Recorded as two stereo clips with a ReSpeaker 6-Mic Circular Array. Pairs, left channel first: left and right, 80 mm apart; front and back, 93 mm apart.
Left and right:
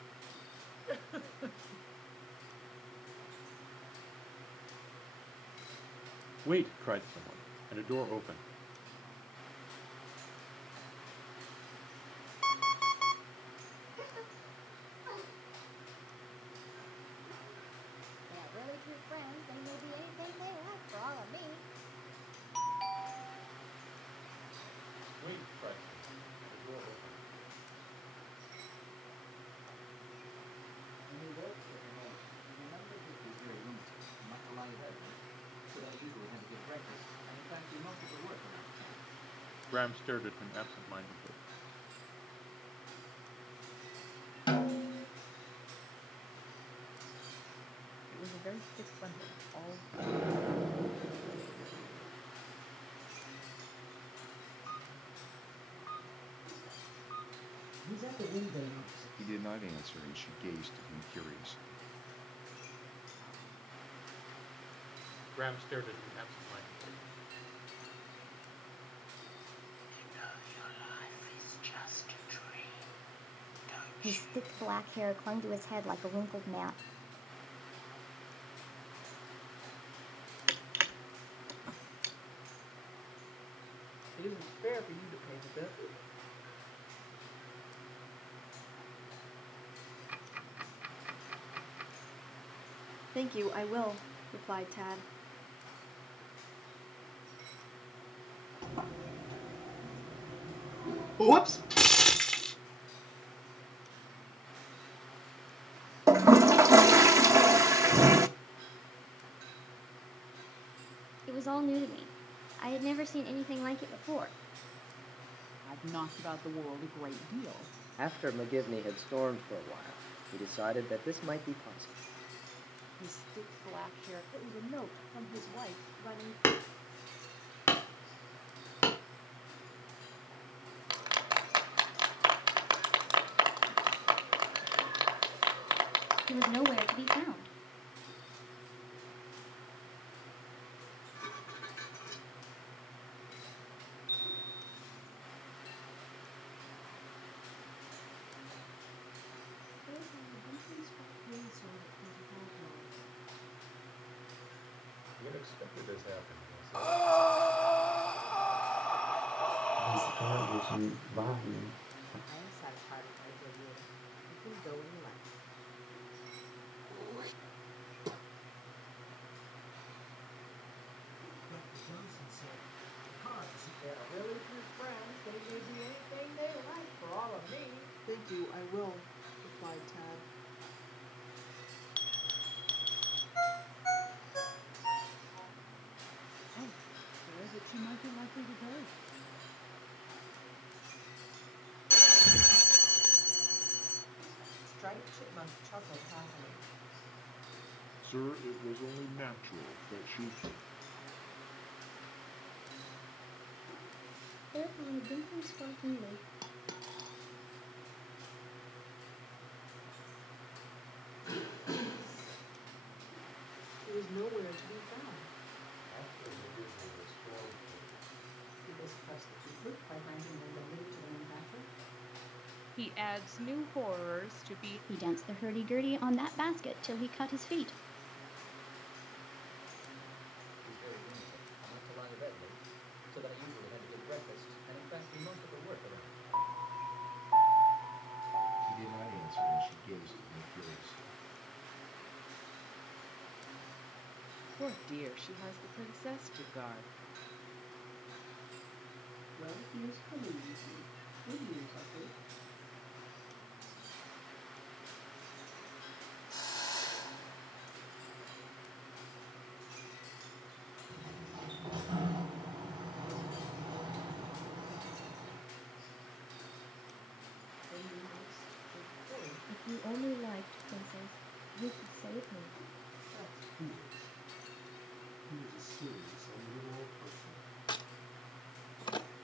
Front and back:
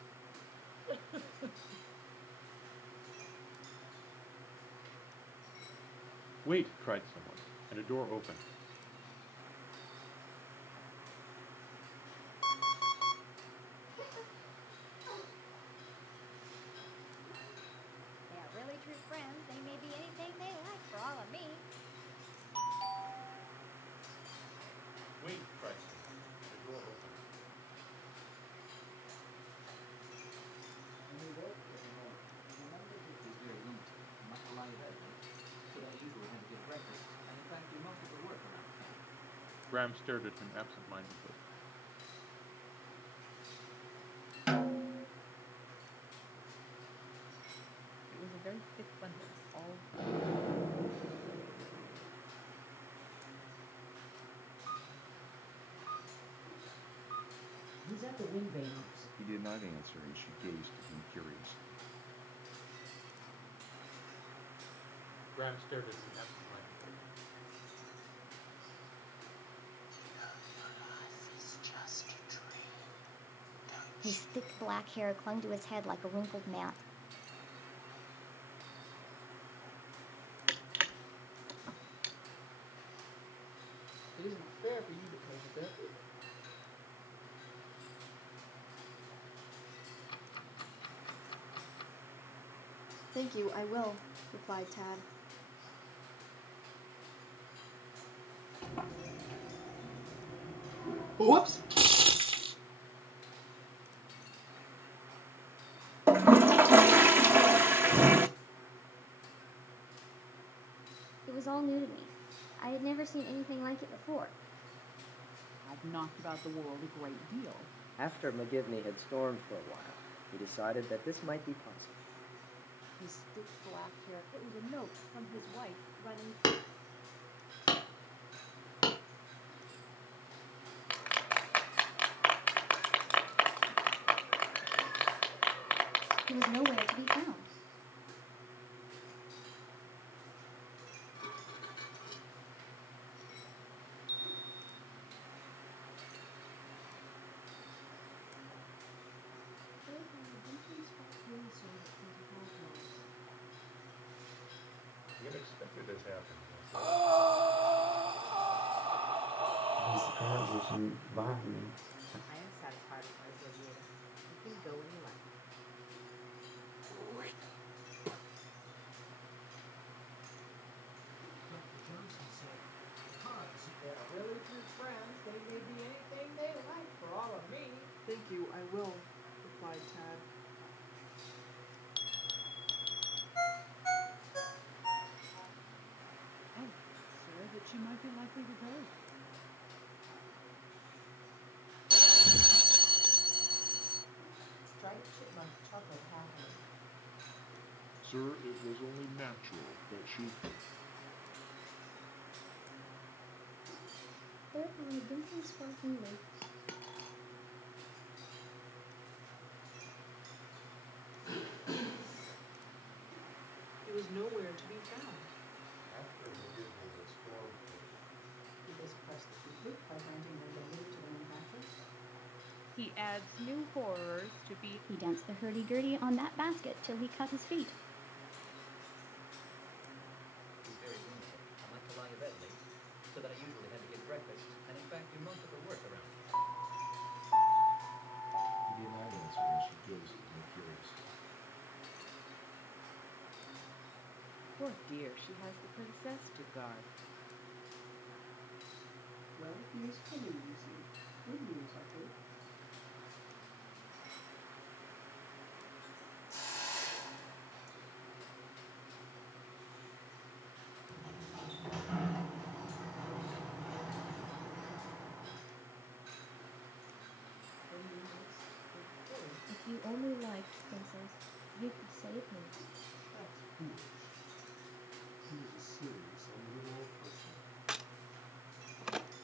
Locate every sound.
0.9 s a giggle: straight behind, 0.6 m
6.5 s a man speaking: 55° right, 0.7 m
12.4 s an alarm clock: 15° left, 1.4 m
14.0 s a gasp: 30° right, 4.5 m
18.3 s a woman speaking: 80° right, 0.9 m
22.6 s a doorbell: straight ahead, 2.5 m
25.2 s a man speaking: 85° right, 2.5 m
31.1 s a man speaking: 30° right, 3.5 m
33.2 s a man speaking: 45° right, 5 m
39.7 s a man speaking: 130° left, 0.5 m
44.5 s a snare drum: 100° left, 4 m
48.1 s a woman speaking: 60° left, 0.8 m
49.9 s an explosion: 30° right, 2.5 m
54.7 s a camera shutter: 55° left, 5 m
57.8 s a man speaking: 115° right, 2.5 m
59.2 s a man speaking: straight behind, 0.6 m
65.4 s a man speaking: straight ahead, 1.7 m
69.9 s whispering: 25° left, 1.0 m
74.0 s a woman speaking: 90° right, 0.6 m
80.5 s crushing: 125° right, 0.9 m
84.2 s a woman speaking: 30° left, 2 m
85.8 s a giggle: 110° left, 3 m
90.1 s ticking: 20° right, 0.6 m
93.2 s a woman speaking: 20° right, 1.0 m
98.6 s a sliding door: 70° right, 4.5 m
101.2 s breaking glass: 175° left, 0.7 m
106.1 s a toilet flushing: 125° right, 0.6 m
111.3 s a woman speaking: 10° left, 0.9 m
115.6 s a woman speaking: 140° right, 0.6 m
118.0 s a man speaking: 40° right, 0.6 m
123.0 s a woman speaking: 10° right, 0.9 m
124.3 s a woman speaking: 55° left, 1.1 m
126.4 s hammering: 35° left, 1.1 m
130.9 s a clap: 70° right, 1.6 m
136.3 s a woman speaking: 155° left, 1.4 m
140.8 s dishes clattering: 35° left, 4 m
144.1 s a chime: 35° left, 0.8 m
149.9 s a woman speaking: 75° left, 3.5 m
151.2 s a woman speaking: 40° right, 5.5 m
155.2 s a man speaking: 75° right, 2.5 m
156.7 s breathing: 165° left, 0.6 m
159.8 s a man speaking: 105° right, 2 m
162.3 s a man speaking: 65° left, 2.0 m
166.9 s throat clearing: 115° right, 0.5 m
171.5 s a man speaking: 45° left, 5.5 m
173.8 s a woman speaking: 40° left, 2.5 m
178.1 s a woman speaking: 60° left, 1.4 m
182.0 s a bell: 20° left, 0.6 m
183.3 s a ringtone: 50° left, 1.7 m
186.5 s a woman speaking: 130° left, 0.8 m
191.9 s a bell: 150° left, 0.5 m
194.7 s a woman speaking: straight ahead, 3 m
198.0 s a man speaking: 55° left, 1.0 m
200.4 s a drawer: 105° right, 0.7 m
204.5 s a woman speaking: 160° right, 1.4 m
206.4 s a dropped coin: 70° right, 1.2 m
211.2 s throat clearing: 50° left, 3 m
213.9 s a woman speaking: 95° left, 2 m
215.9 s a man speaking: 80° left, 4.5 m
218.7 s a man speaking: 40° left, 5.5 m
222.8 s a woman speaking: straight ahead, 0.6 m
224.9 s a woman speaking: 155° left, 0.7 m
230.6 s a man speaking: 105° right, 2.5 m
236.3 s a piano: 65° right, 1.2 m
238.7 s a man speaking: 10° right, 4 m
244.6 s a woman speaking: 25° right, 0.6 m
249.4 s a woman speaking: 135° right, 1.5 m
256.3 s a hiss: 60° left, 4.5 m
260.9 s a sliding door: 95° right, 3.5 m
267.7 s a woman speaking: straight ahead, 2 m
269.5 s a woman speaking: 115° left, 1.0 m
273.1 s a man speaking: 45° right, 4.5 m
277.7 s a crack: 95° left, 0.8 m